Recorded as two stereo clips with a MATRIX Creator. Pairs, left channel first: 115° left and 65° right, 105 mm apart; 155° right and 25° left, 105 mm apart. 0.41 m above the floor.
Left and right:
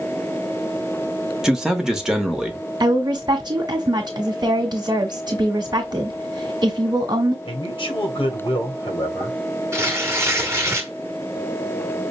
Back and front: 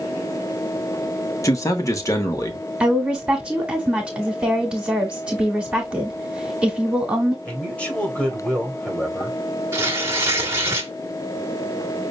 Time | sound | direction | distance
1.4 | a man speaking | 145° right | 0.9 m
2.8 | a woman speaking | 55° right | 1.4 m
7.5 | a man speaking | 125° left | 1.8 m
9.7 | tearing paper | 20° right | 1.1 m